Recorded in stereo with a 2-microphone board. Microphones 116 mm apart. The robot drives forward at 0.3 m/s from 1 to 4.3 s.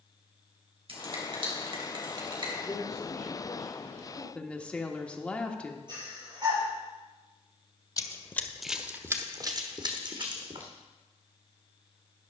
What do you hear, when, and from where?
0.9 s a finger snap: 55° right (ahead or behind), 3 m; by 2.5 s 45° right (ahead or behind), 3.5 m
2.6 s a man speaking: 25° left (ahead or behind), 1.8 m; by 4.2 s 20° left (ahead or behind), 2.5 m
4.3 s a woman speaking: 10° left (ahead or behind), 1.3 m
5.9 s breathing: 45° right (ahead or behind), 6 m
8.0 s running footsteps: 35° left (ahead or behind), 0.9 m; by 10.7 s 50° right (ahead or behind), 2.5 m